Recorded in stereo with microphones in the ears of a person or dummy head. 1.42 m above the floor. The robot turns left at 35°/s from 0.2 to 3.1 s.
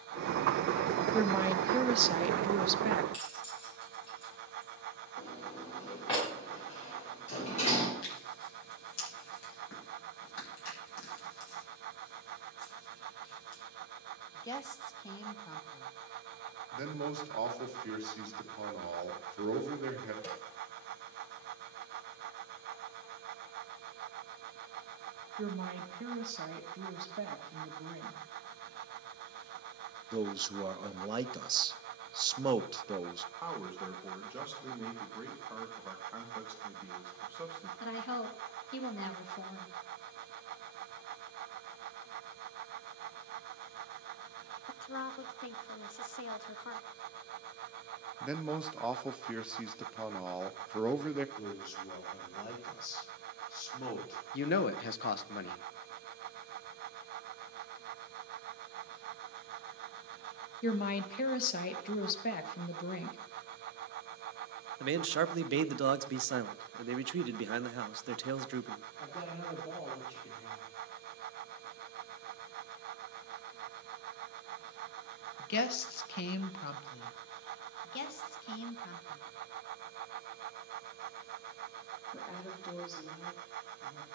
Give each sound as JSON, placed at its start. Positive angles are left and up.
{"t": 1.1, "sound": "a woman speaking", "azimuth_deg": -5, "distance_m": 0.8}
{"t": 3.1, "sound": "keys jangling", "side_deg": 30, "distance_m": 8.5}
{"t": 5.2, "sound": "a sliding door", "side_deg": 35, "distance_m": 3.0}
{"t": 8.0, "sound": "tearing paper", "side_deg": 80, "distance_m": 7.0}
{"t": 14.3, "sound": "a woman speaking", "side_deg": 20, "distance_m": 1.4}
{"t": 16.7, "sound": "a man speaking", "side_deg": -60, "distance_m": 2.5}
{"t": 20.2, "sound": "a snare drum", "side_deg": 15, "distance_m": 5.5}
{"t": 25.4, "sound": "a woman speaking", "side_deg": -65, "distance_m": 1.5}
{"t": 30.1, "sound": "a man speaking", "side_deg": -25, "distance_m": 0.7}
{"t": 33.4, "sound": "a man speaking", "side_deg": -10, "distance_m": 2.5}
{"t": 37.8, "sound": "a woman speaking", "side_deg": 65, "distance_m": 2.5}
{"t": 44.7, "sound": "a woman speaking", "side_deg": 75, "distance_m": 1.0}
{"t": 48.2, "sound": "a man speaking", "side_deg": -5, "distance_m": 0.8}
{"t": 51.4, "sound": "a man speaking", "side_deg": 55, "distance_m": 3.0}
{"t": 54.3, "sound": "a man speaking", "side_deg": 60, "distance_m": 0.8}
{"t": 60.6, "sound": "a woman speaking", "side_deg": 55, "distance_m": 1.5}
{"t": 64.8, "sound": "a man speaking", "side_deg": -75, "distance_m": 0.8}
{"t": 69.0, "sound": "a man speaking", "side_deg": 30, "distance_m": 3.5}
{"t": 75.4, "sound": "a woman speaking", "side_deg": 65, "distance_m": 1.1}
{"t": 77.8, "sound": "a woman speaking", "side_deg": 65, "distance_m": 1.4}
{"t": 82.1, "sound": "a woman speaking", "side_deg": 20, "distance_m": 3.0}